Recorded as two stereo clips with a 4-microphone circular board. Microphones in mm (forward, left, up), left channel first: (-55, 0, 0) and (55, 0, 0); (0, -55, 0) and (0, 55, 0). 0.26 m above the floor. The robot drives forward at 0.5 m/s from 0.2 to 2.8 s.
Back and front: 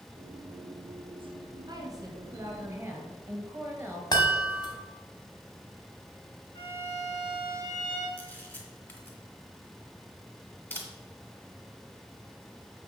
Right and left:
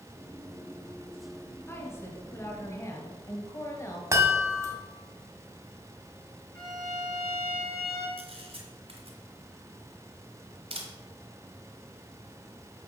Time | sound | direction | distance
1.7 | a woman speaking | 35° right | 1.9 m
4.1 | a chime | 145° left | 1.5 m
6.5 | a violin | 145° right | 3 m
8.2 | a camera shutter | 110° left | 2.0 m